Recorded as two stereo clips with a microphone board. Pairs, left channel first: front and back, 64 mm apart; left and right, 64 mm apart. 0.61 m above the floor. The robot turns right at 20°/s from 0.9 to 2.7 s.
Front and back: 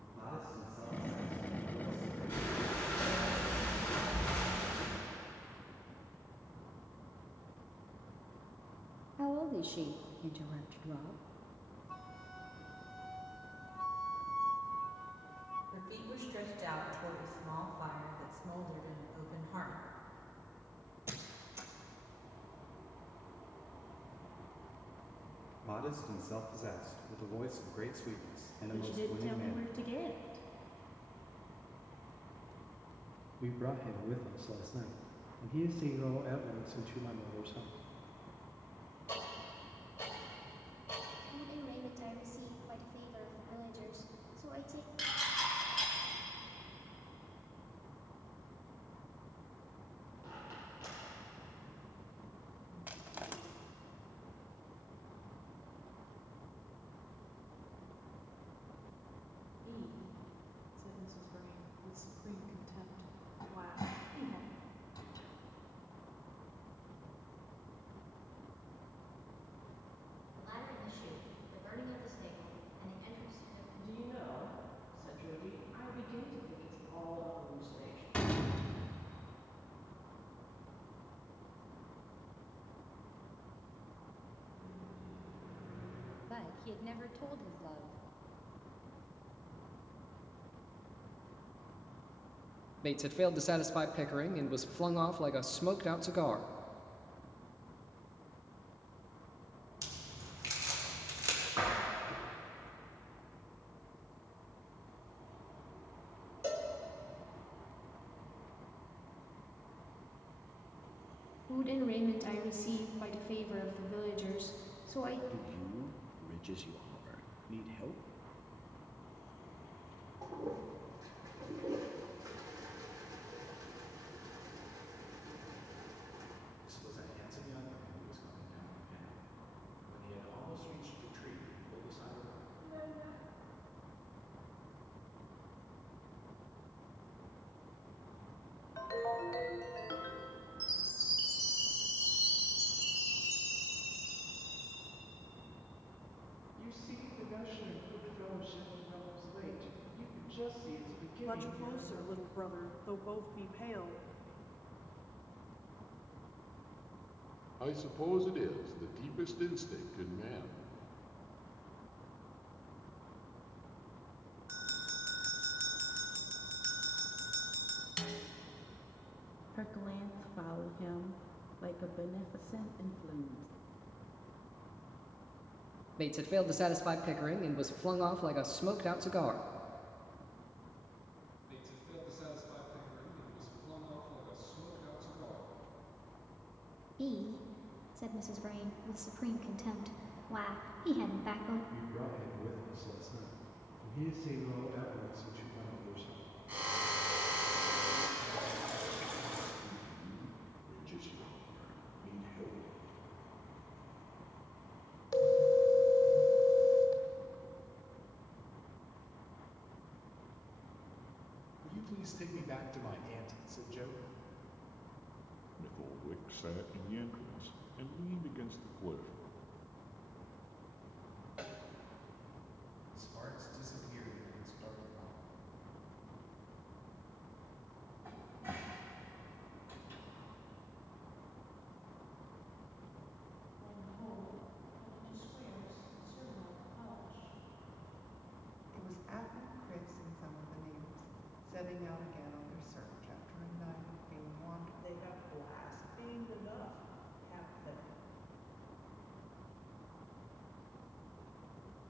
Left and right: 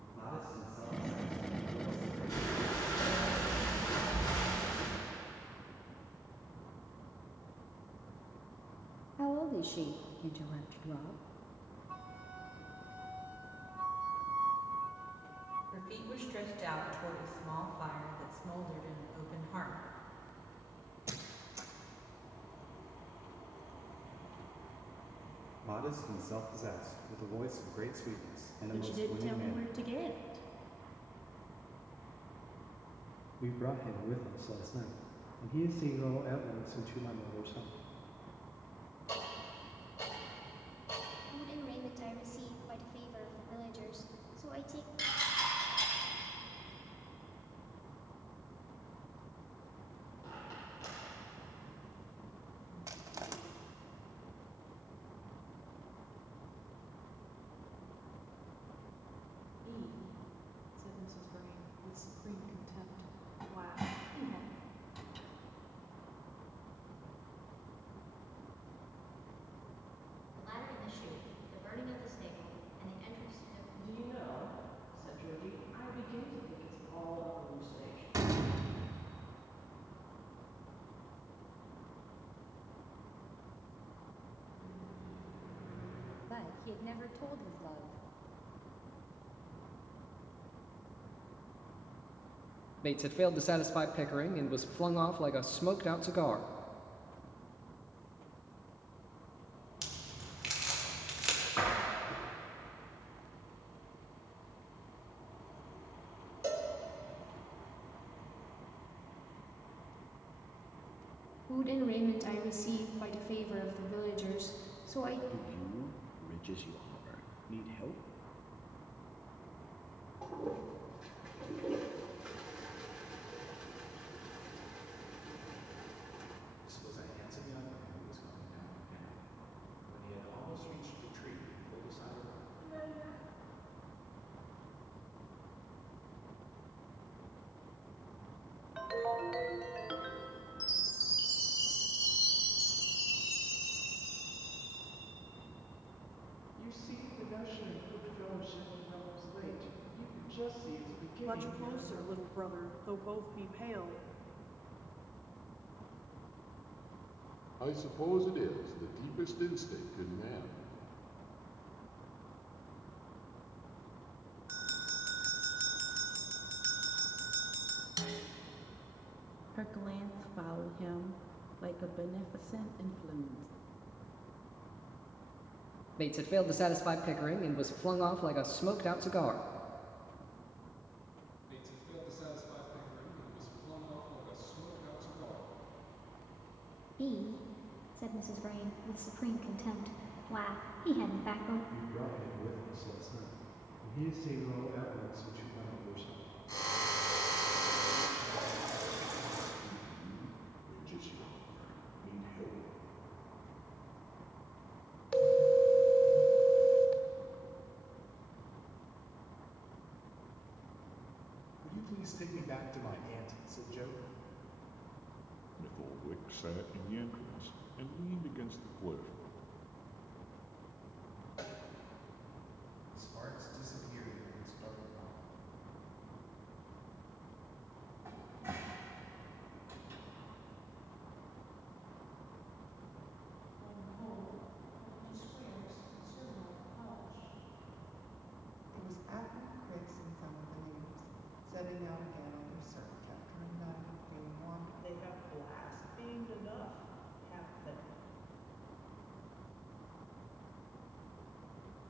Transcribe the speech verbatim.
Madison Southwest Real Estate. How old is she? Interrupted Rob. Her feet were stretched out toward a small fire that smoldered in an open hearth. Modest and self-possessed, with a voice of great sweetness and a most winning manner. But you didn't tell me where to get it. We brought him with us last night, and he is to go at once into my mother's house. Food and raiment I receive by the favor of the villagers, so I take them. Eve, said Missus Vrain with supreme contempt. Why, you haven't. The ladder in the chute, the burning of the stable, and the entrance to the... Do you know, said Georgie, I begin to think it's all a hallucination. But he had never told his love. Bates had failed to satisfy Pickering and was flung off like a smoked-out cigar. Food and raiment I receive by the favor of the villagers, so I... Do you, rich as you are, need help? This was a handsome young man who was coming down the path. When he had almost reached the tree, he pulled aside a rock. You see, the notion of good fellowship develops late. You can just see its beginning. Much closer, little brother, though both be pale. I suppose it is the deepest instinct in man. Her glance followed him like a beneficent influence. Bates had failed to satisfy Pickering and was flung off like a smoked-out cigar. Bates had failed to satisfy Pickering and was flung off like a smoked-out cigar. He, said Missus Vrain with supreme contempt. Why, he hadn't backbone. We brought him with us last night, and he is to go at once into my mother's house. Do you, rich as you are, need help? Will you please take me back to my aunt, said Joe. Michelwick sat in the entrance and leaned against the cliff. The sparks disappeared in its dark bottom. On the whole, Elegy Squares still lacked polish. It was apple, Chris, and some of the neighbors, setting out again on their search after a night of human wandering. They have blasphemed enough, haven't they?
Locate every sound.
0.1 s a man speaking: 135° left, 5.5 m; by 3.3 s 170° left, 5.5 m
2.3 s breathing: 60° left, 3.5 m; by 5.0 s 70° left, 3.5 m
9.2 s a woman speaking: 130° left, 0.7 m
11.9 s a flute: 70° right, 0.6 m
15.7 s a woman speaking: 170° left, 2.5 m
21.1 s a squeak: 135° right, 1.5 m
25.6 s a man speaking: 70° right, 1.0 m
28.7 s a woman speaking: 10° right, 1.1 m
33.4 s a man speaking: 120° left, 1.0 m
39.1 s ticking: 55° left, 3 m
41.3 s a woman speaking: 175° left, 1.5 m
45.0 s dishes clattering: 90° left, 5 m
50.2 s a squeak: 130° left, 5.5 m
52.9 s crushing: 120° right, 0.8 m
59.6 s a woman speaking: 140° right, 1.7 m
63.4 s a cupboard door: 5° left, 1.2 m
70.4 s a woman speaking: 175° left, 4 m
73.8 s a woman speaking: 130° left, 4.5 m
78.1 s a door slam: 70° right, 0.7 m
84.6 s a microwave: 110° left, 6 m
86.2 s a woman speaking: 65° left, 0.8 m
92.8 s a man speaking: 75° left, 0.5 m
99.8 s a crack: 170° right, 2 m
101.6 s a door slam: 145° left, 5 m
106.4 s a cowbell: 135° right, 1.8 m
111.5 s a woman speaking: 55° left, 1.2 m
115.3 s a man speaking: 110° left, 0.7 m
120.2 s a toilet flushing: 165° right, 1.1 m
126.6 s a man speaking: 105° left, 5.5 m
132.6 s a child speaking: 175° left, 1.5 m
138.8 s a ringtone: 10° right, 1.1 m
140.6 s a chime: 55° left, 4.5 m
146.6 s a woman speaking: 115° left, 4.5 m
151.2 s a woman speaking: 40° right, 0.8 m
157.6 s a man speaking: 80° left, 1.1 m
164.5 s a bell: 135° right, 0.5 m
168.0 s a snare drum: 85° right, 1.3 m
169.6 s a woman speaking: 15° right, 0.7 m
176.0 s a man speaking: 120° left, 0.6 m
181.5 s a man speaking: 105° left, 6 m
187.0 s a woman speaking: 105° left, 1.1 m
191.7 s a man speaking: 125° left, 5.5 m
196.5 s a drill: 115° left, 1.9 m
198.2 s dripping: 120° right, 2.5 m
199.6 s a man speaking: 95° left, 2.5 m
205.1 s a phone ringing: 20° left, 1.0 m
211.6 s a man speaking: 85° left, 1.7 m
215.6 s a man speaking: 45° left, 0.7 m
221.4 s a snare drum: 110° left, 1.1 m
222.9 s a man speaking: 145° right, 4 m
228.1 s a cupboard door: 135° right, 1.9 m
233.6 s a woman speaking: 60° left, 3.5 m
238.7 s a woman speaking: 105° right, 2 m
244.8 s a woman speaking: 40° left, 2 m